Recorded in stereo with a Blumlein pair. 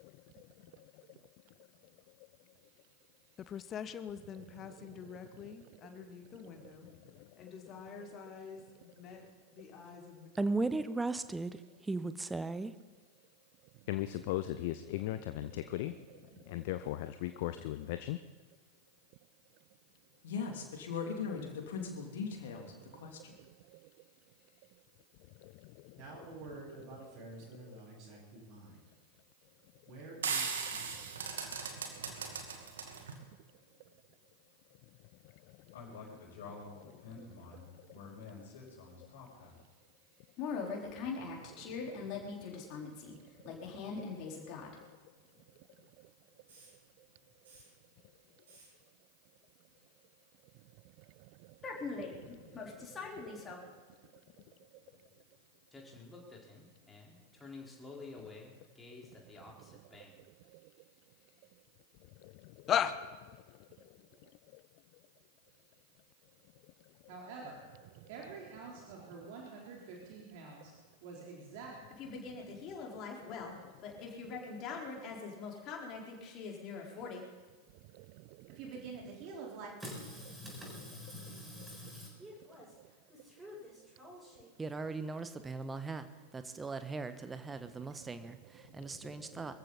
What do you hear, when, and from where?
3.4 s a woman speaking: 25° left, 0.6 m; by 10.3 s 30° left, 5.5 m
10.4 s a woman speaking: 10° right, 0.8 m
13.9 s a man speaking: 50° left, 0.6 m
20.2 s a woman speaking: 60° left, 3 m
26.0 s a man speaking: 40° right, 9 m
30.2 s frying: 65° right, 2 m
35.7 s a man speaking: 55° left, 5.5 m
40.4 s a woman speaking: 40° left, 4.5 m
46.5 s a hiss: 65° right, 9.5 m
51.6 s a woman speaking: 20° left, 4 m
55.7 s a man speaking: 10° left, 4.5 m
62.7 s a shout: 30° left, 1.0 m
67.1 s a woman speaking: 50° right, 3.5 m
71.9 s a woman speaking: 35° left, 4.5 m
78.5 s a woman speaking: 40° right, 4 m
79.8 s a running tap: 10° right, 7.5 m
82.2 s a woman speaking: 10° right, 7 m
84.6 s a man speaking: 10° right, 1.1 m